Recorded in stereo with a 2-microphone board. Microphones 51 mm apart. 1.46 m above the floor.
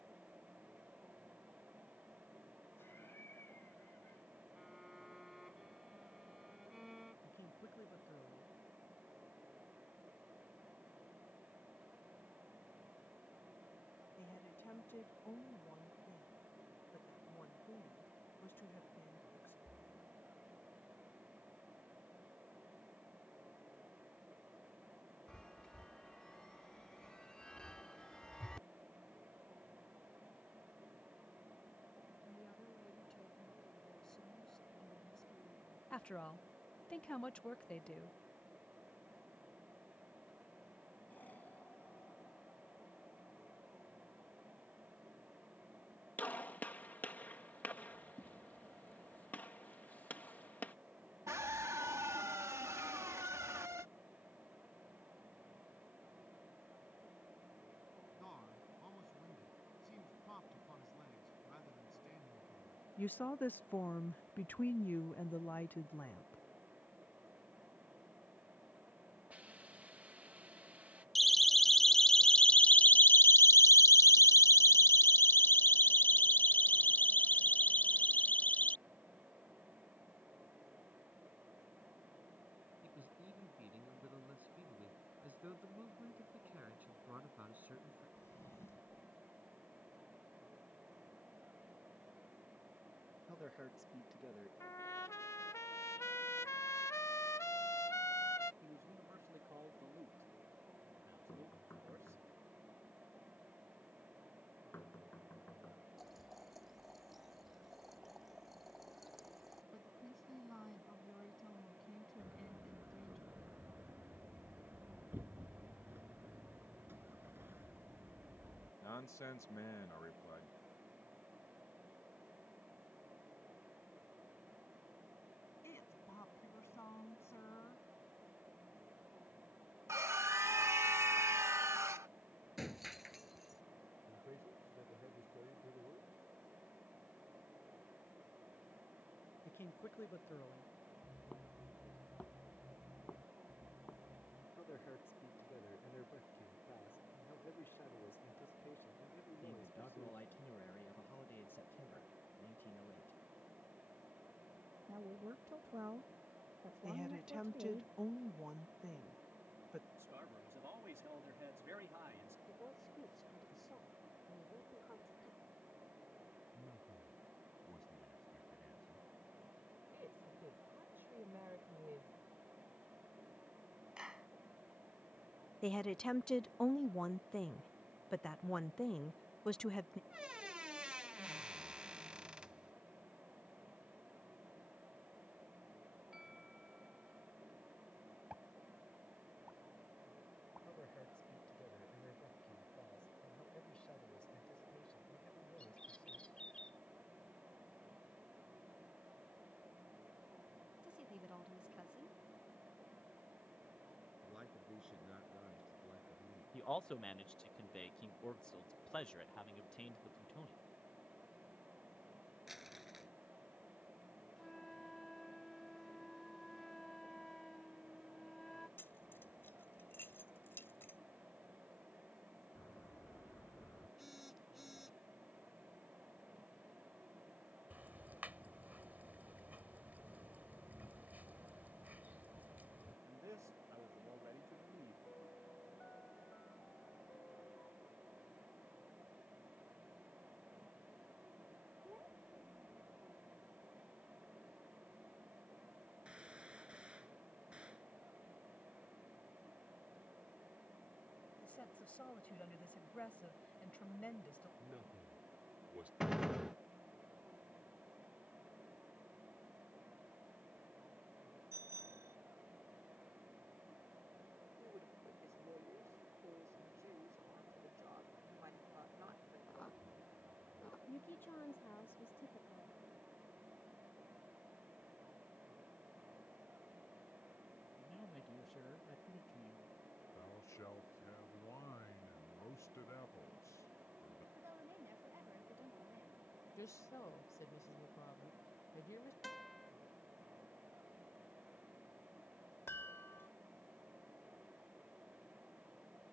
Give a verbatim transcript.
It came quickly but thoroughly. They had attempted only one thing, but that one thing was to have been explored. After all, think how much work they do. Thar, almost winded, seemed propped upon his legs rather than standing upon them. You saw this form between you and the lighted lamp. It was even beating a little less feebly, as though the movement of the carriage had brought about a certain fr- How their hearts beat together. He was universally called the Lute. Pronounced Luke, of course. But the princely line of Yoritomo came to an end in three Nonsense, man, I replied. It's a popular song, sir. Are you crazy that the head was carried to the wood? It came quickly but thoroughly. How their hearts beat together and their breath came fast, and how every shadow was anticipation and every noise the doggerel itinerary of a holiday in September, nineteen oh eight. Now we'll work till twelve. That's long enough. They had attempted only one thing, but Scarboroughs have always held their heads very high and the world scoots under the sun, and we won't be hard to pick. Nothing, was the unexpected answer. It's the big country America is. They had attempted only one thing, but that one thing was to have been... How their hearts beat together and their breath came fast, and how every shadow was anticipation and every noise pursuit. Does he leave it all to his cousin? The like of thee should not rise to the like of me. He also managed to convey King Orgstild's pleasure at having obtained the plutonium. And this I was the more ready to believe. The sense of solitude under this aggressive and tremendous... Nothing was... Who would have witnessed warriors, Poles, and Jews armed for the job might have thought not, but... Yuki-chan's house was typical. And now, my dear sir, I plead to you. Thou shalt have wine and roasted apples. For the but they'll remain there forever if we don't go in. Just so, said Missus Micawber. But here was...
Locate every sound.
2.8 s laughter: 50° left (ahead or behind)
4.6 s a violin: 5° right (ahead or behind)
7.2 s a man speaking: 60° left (ahead or behind)
14.2 s a woman speaking: 45° left (ahead or behind)
19.6 s a splash: centre (ahead or behind)
25.3 s a chime: 15° left (ahead or behind)
32.2 s a woman speaking: 10° left (ahead or behind)
35.9 s a woman speaking: 20° left (ahead or behind)
41.1 s an explosion: 35° left (ahead or behind)
46.2 s a gunshot: 40° left (ahead or behind)
51.3 s a scream: 80° right
58.2 s a man speaking: 5° left (ahead or behind)
63.0 s a woman speaking: 35° left (ahead or behind)
69.3 s a hiss: 30° right (ahead or behind)
71.2 s a siren: centre (ahead or behind); by 78.8 s 35° left (ahead or behind)
82.8 s a man speaking: 30° right (ahead or behind)
88.2 s a drawer: 55° left (ahead or behind)
93.3 s a man speaking: 5° right (ahead or behind)
94.6 s a trumpet: 70° left (ahead or behind)
98.6 s a man speaking: 65° right (ahead or behind)
101.3 s knocking: 50° left (ahead or behind)
106.0 s boiling: 5° right (ahead or behind)
109.7 s a woman speaking: 5° left (ahead or behind)
112.2 s a door slam: 45° right (ahead or behind)
118.8 s a man speaking: 85° left
125.6 s a woman speaking: 60° left (ahead or behind)
129.9 s a scream: 65° right (ahead or behind)
132.6 s breaking glass: 5° right (ahead or behind)
134.1 s a man speaking: 65° right (ahead or behind)
139.4 s a man speaking: 50° left (ahead or behind)
141.0 s footsteps: 25° left (ahead or behind); by 144.5 s 30° left (ahead or behind)
144.6 s a man speaking: 50° left (ahead or behind)
149.4 s a man speaking: 45° left (ahead or behind)
154.9 s a woman speaking: 80° right
156.8 s a woman speaking: 15° right (ahead or behind)
160.0 s a man speaking: 60° right (ahead or behind)
162.5 s a woman speaking: 5° left (ahead or behind)
166.5 s a man speaking: 15° left (ahead or behind)
169.9 s a woman speaking: 45° right (ahead or behind)
174.0 s a clap: 15° right (ahead or behind)
175.6 s a woman speaking: 15° left (ahead or behind)
180.1 s a squeak: 20° right (ahead or behind)
186.1 s a bell: 15° right (ahead or behind)
188.3 s a pop: 20° right (ahead or behind)
190.7 s a man speaking: 20° left (ahead or behind)
195.6 s a bird: 25° left (ahead or behind)
200.8 s a woman speaking: 20° right (ahead or behind)
204.2 s a man speaking: 15° right (ahead or behind)
206.5 s a man speaking: 15° left (ahead or behind)
212.5 s crumpling: 5° right (ahead or behind)
214.4 s a flute: 5° left (ahead or behind)
218.8 s keys jangling: 45° left (ahead or behind)
222.6 s a door slam: 65° left (ahead or behind)
224.0 s a phone buzzing: 5° right (ahead or behind)
227.7 s ticking: 35° right (ahead or behind)
233.1 s a man speaking: 70° right (ahead or behind)
235.1 s a piano: 40° left (ahead or behind)
241.8 s a child speaking: 25° right (ahead or behind)
246.1 s a gunshot: 25° right (ahead or behind)
251.4 s a woman speaking: 30° left (ahead or behind)
254.6 s a man speaking: 30° right (ahead or behind)
256.0 s a gunshot: 15° right (ahead or behind)
261.5 s a bicycle bell: 70° right (ahead or behind)
264.6 s a woman speaking: 80° right
269.5 s a squeak: 25° left (ahead or behind)
270.9 s a woman speaking: 45° left (ahead or behind)
277.8 s a man speaking: centre (ahead or behind)
280.1 s a man speaking: 80° left
284.4 s a woman speaking: 60° right (ahead or behind)
286.6 s a woman speaking: 75° left (ahead or behind)
289.2 s a guitar: centre (ahead or behind)
292.7 s a chime: 55° left (ahead or behind)